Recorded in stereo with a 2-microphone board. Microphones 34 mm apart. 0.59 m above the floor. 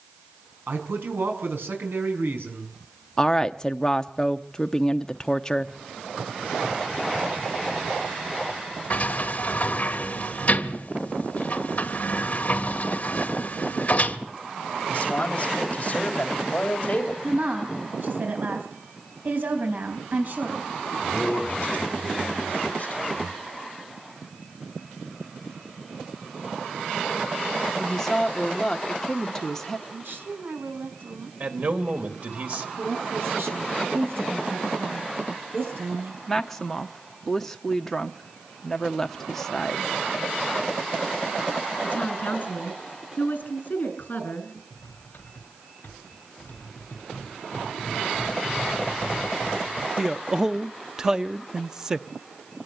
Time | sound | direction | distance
0.7 | a man speaking | 80° right | 6 m
3.2 | a woman speaking | 15° left (ahead or behind) | 0.6 m
8.9 | a sliding door | 40° left (ahead or behind) | 1.9 m
14.9 | a man speaking | 40° left (ahead or behind) | 3.5 m
17.2 | a woman speaking | 60° right (ahead or behind) | 4 m
21.0 | a man speaking | 40° left (ahead or behind) | 7 m
27.8 | a woman speaking | 10° left (ahead or behind) | 1.4 m
29.9 | a woman speaking | 75° right (ahead or behind) | 4.5 m
31.4 | a man speaking | 50° right (ahead or behind) | 3 m
32.8 | a woman speaking | 75° right (ahead or behind) | 9.5 m
36.3 | a woman speaking | 5° left (ahead or behind) | 1.1 m
41.8 | a woman speaking | 50° left (ahead or behind) | 7 m
44.7 | cutlery clinking | 65° left (ahead or behind) | 1.8 m
50.0 | a man speaking | 15° right (ahead or behind) | 0.6 m